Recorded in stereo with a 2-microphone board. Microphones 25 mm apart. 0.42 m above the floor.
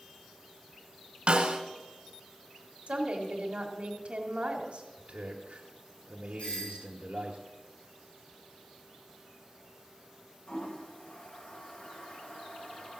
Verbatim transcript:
Some days they did not make ten miles. Turk, amazed and delighted.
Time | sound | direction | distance
1.3 | a snare drum | 45° right (ahead or behind) | 1.6 m
2.9 | a woman speaking | 50° right (ahead or behind) | 1.9 m
5.0 | a man speaking | 45° right (ahead or behind) | 1.4 m
6.4 | a doorbell | 65° left (ahead or behind) | 5.5 m
10.5 | a toilet flushing | 60° left (ahead or behind) | 2 m